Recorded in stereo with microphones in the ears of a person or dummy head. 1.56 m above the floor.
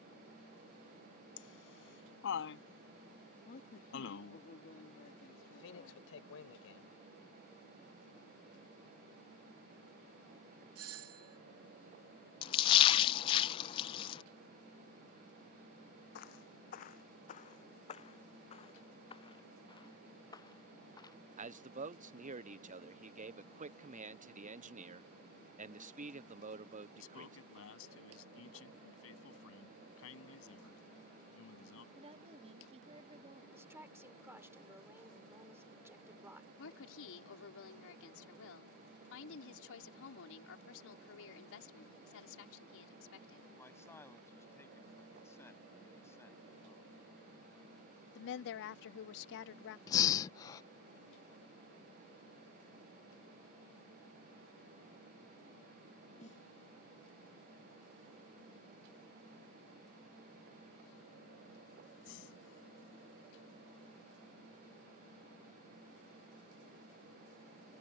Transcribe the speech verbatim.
Hi. Hello. Phoenix would take wing again. As the boats neared each other, he gave a quick command to the engineer, and the speed of the motorboat decreased. Spoke at last to his ancient and faithful friend, kindly as ever, and with his own... Without moving, he heard her go. His track seemed crushed under a rain of enormous projected rock. Nor could he, overruling her against her will, find in his choice of homeowning or personal career investment the satisfaction he had expected. My silence was taken for consent, consent alone. The men thereafter who were scattered round...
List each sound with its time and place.
1.4 s laughter: 70° left (ahead or behind)
3.5 s a woman speaking: 50° left (ahead or behind)
5.5 s a man speaking: 75° left (ahead or behind)
10.8 s a doorbell: 80° right
12.4 s a splash: 25° left (ahead or behind)
16.1 s footsteps: 60° left (ahead or behind); by 21.1 s 30° left (ahead or behind)
21.4 s a man speaking: 35° right (ahead or behind)
26.9 s a man speaking: 85° left
31.9 s a woman speaking: 40° right (ahead or behind)
33.5 s a woman speaking: 10° right (ahead or behind)
36.6 s a woman speaking: 80° left
43.6 s a man speaking: 20° left (ahead or behind)
48.1 s a woman speaking: 70° left (ahead or behind)
49.9 s breathing: 15° left (ahead or behind)
56.2 s a snare drum: 45° left (ahead or behind)
62.0 s breathing: 75° left (ahead or behind)